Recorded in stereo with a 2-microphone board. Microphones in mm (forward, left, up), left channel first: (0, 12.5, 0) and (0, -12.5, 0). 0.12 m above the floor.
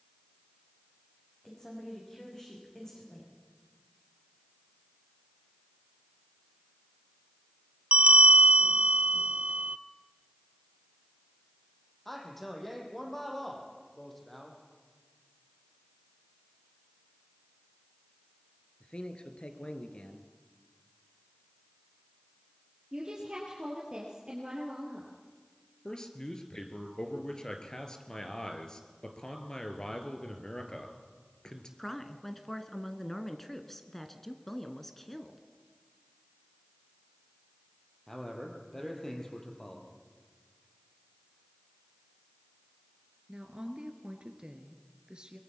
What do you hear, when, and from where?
1.4 s a woman speaking: 25° left (ahead or behind), 9.5 m
7.9 s a bell: 70° right (ahead or behind), 0.8 m
12.1 s a man speaking: 10° left (ahead or behind), 5.5 m
18.8 s a man speaking: 50° left (ahead or behind), 2 m
22.9 s a woman speaking: 35° right (ahead or behind), 3.5 m
25.9 s a man speaking: 30° left (ahead or behind), 2.5 m
31.8 s a woman speaking: 15° left (ahead or behind), 1.4 m
38.1 s a man speaking: 20° left (ahead or behind), 4.5 m
43.3 s a woman speaking: 40° right (ahead or behind), 2.5 m